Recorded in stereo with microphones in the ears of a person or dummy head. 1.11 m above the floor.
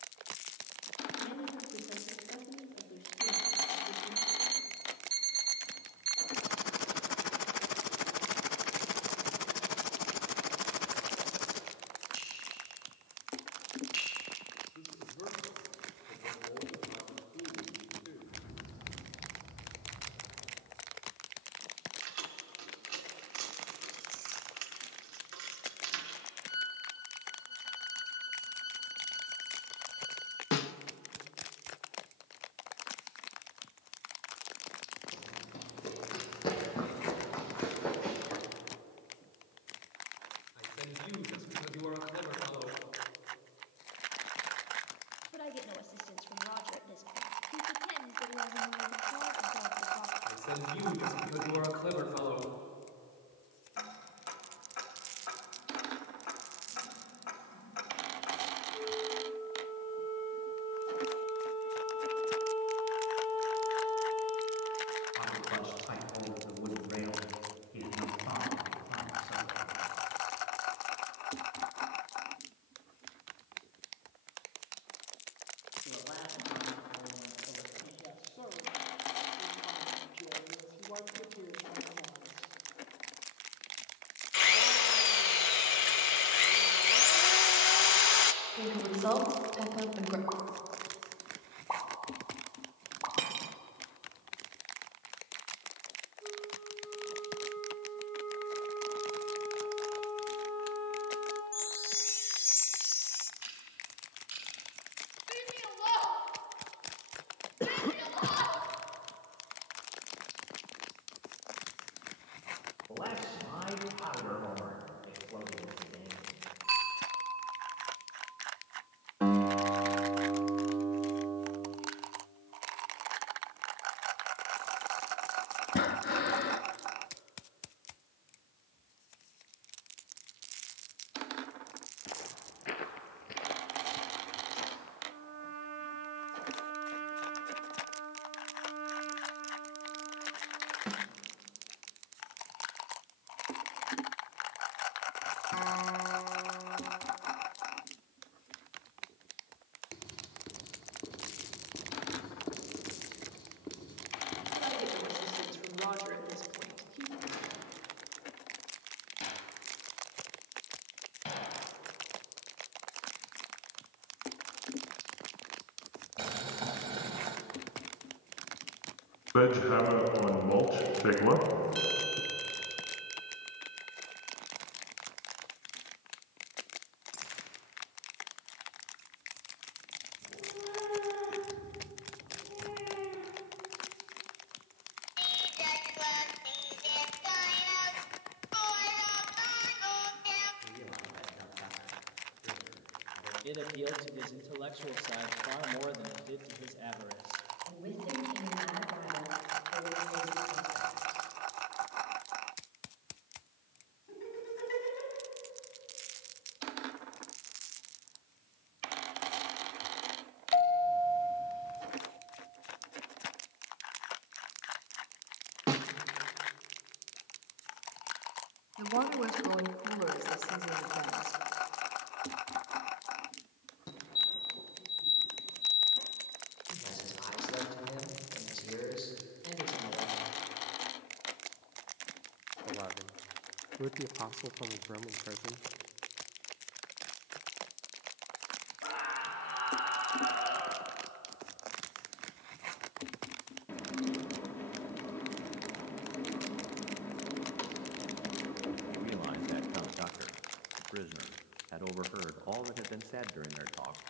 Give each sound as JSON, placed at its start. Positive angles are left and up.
{"t": 1.2, "sound": "a woman speaking", "side_deg": 50, "distance_m": 3.0}
{"t": 3.2, "sound": "an alarm clock", "side_deg": -20, "distance_m": 0.8}
{"t": 6.3, "sound": "typing on a keyboard", "side_deg": 70, "distance_m": 0.8}
{"t": 12.1, "sound": "a clink", "side_deg": 20, "distance_m": 7.5}
{"t": 14.8, "sound": "a man speaking", "side_deg": 65, "distance_m": 3.0}
{"t": 18.3, "sound": "a bird", "side_deg": 85, "distance_m": 8.0}
{"t": 22.0, "sound": "keys jangling", "side_deg": -80, "distance_m": 1.7}
{"t": 26.5, "sound": "a violin", "side_deg": 15, "distance_m": 1.1}
{"t": 30.5, "sound": "a snare drum", "side_deg": 60, "distance_m": 0.7}
{"t": 35.1, "sound": "running footsteps", "side_deg": 45, "distance_m": 3.5}
{"t": 40.5, "sound": "a man speaking", "side_deg": 65, "distance_m": 4.0}
{"t": 45.3, "sound": "a woman speaking", "side_deg": 35, "distance_m": 1.6}
{"t": 50.2, "sound": "a man speaking", "side_deg": 65, "distance_m": 3.0}
{"t": 53.8, "sound": "ticking", "side_deg": 55, "distance_m": 1.9}
{"t": 58.7, "sound": "a flute", "side_deg": 35, "distance_m": 3.5}
{"t": 65.2, "sound": "a man speaking", "side_deg": 70, "distance_m": 5.5}
{"t": 75.8, "sound": "a man speaking", "side_deg": 75, "distance_m": 2.5}
{"t": 78.0, "sound": "a woman speaking", "side_deg": 30, "distance_m": 3.0}
{"t": 84.3, "sound": "a drill", "side_deg": 60, "distance_m": 1.0}
{"t": 88.4, "sound": "a woman speaking", "side_deg": -5, "distance_m": 5.0}
{"t": 90.3, "sound": "a pop", "side_deg": 15, "distance_m": 3.5}
{"t": 93.2, "sound": "cutlery clinking", "side_deg": -35, "distance_m": 0.6}
{"t": 96.2, "sound": "a flute", "side_deg": 0, "distance_m": 3.0}
{"t": 101.5, "sound": "a chime", "side_deg": 15, "distance_m": 0.6}
{"t": 103.4, "sound": "ticking", "side_deg": -10, "distance_m": 4.0}
{"t": 105.3, "sound": "a shout", "side_deg": 40, "distance_m": 3.0}
{"t": 107.6, "sound": "a cough", "side_deg": 15, "distance_m": 0.6}
{"t": 112.9, "sound": "a man speaking", "side_deg": 15, "distance_m": 5.0}
{"t": 116.6, "sound": "a bell", "side_deg": -15, "distance_m": 3.0}
{"t": 119.2, "sound": "a guitar", "side_deg": -10, "distance_m": 2.5}
{"t": 125.7, "sound": "breathing", "side_deg": 45, "distance_m": 0.6}
{"t": 132.1, "sound": "footsteps", "side_deg": 30, "distance_m": 1.3}
{"t": 135.0, "sound": "a trumpet", "side_deg": -65, "distance_m": 1.7}
{"t": 140.9, "sound": "a snare drum", "side_deg": -5, "distance_m": 0.8}
{"t": 145.5, "sound": "a guitar", "side_deg": 75, "distance_m": 3.0}
{"t": 149.9, "sound": "writing", "side_deg": 20, "distance_m": 2.5}
{"t": 154.5, "sound": "a woman speaking", "side_deg": -55, "distance_m": 3.0}
{"t": 157.2, "sound": "a whoosh", "side_deg": 80, "distance_m": 4.0}
{"t": 159.2, "sound": "a gunshot", "side_deg": 35, "distance_m": 1.5}
{"t": 166.2, "sound": "boiling", "side_deg": -25, "distance_m": 1.5}
{"t": 169.3, "sound": "hammering", "side_deg": 75, "distance_m": 3.0}
{"t": 171.8, "sound": "a bell", "side_deg": 5, "distance_m": 1.6}
{"t": 177.1, "sound": "a dropped coin", "side_deg": 70, "distance_m": 4.0}
{"t": 180.2, "sound": "a cat meowing", "side_deg": 50, "distance_m": 9.0}
{"t": 185.2, "sound": "singing", "side_deg": 25, "distance_m": 0.8}
{"t": 190.6, "sound": "a man speaking", "side_deg": 40, "distance_m": 4.0}
{"t": 193.4, "sound": "a man speaking", "side_deg": -30, "distance_m": 1.7}
{"t": 197.7, "sound": "a woman speaking", "side_deg": -40, "distance_m": 6.0}
{"t": 204.1, "sound": "laughter", "side_deg": 55, "distance_m": 7.0}
{"t": 210.5, "sound": "a bell", "side_deg": 40, "distance_m": 1.7}
{"t": 215.7, "sound": "a snare drum", "side_deg": -20, "distance_m": 0.5}
{"t": 218.8, "sound": "a woman speaking", "side_deg": -75, "distance_m": 1.7}
{"t": 223.9, "sound": "a fire alarm", "side_deg": 20, "distance_m": 1.9}
{"t": 226.7, "sound": "a man speaking", "side_deg": 30, "distance_m": 4.5}
{"t": 232.7, "sound": "a man speaking", "side_deg": -15, "distance_m": 0.6}
{"t": 238.8, "sound": "a scream", "side_deg": 70, "distance_m": 5.5}
{"t": 243.7, "sound": "dishes clattering", "side_deg": 10, "distance_m": 1.4}
{"t": 248.9, "sound": "a man speaking", "side_deg": -40, "distance_m": 0.8}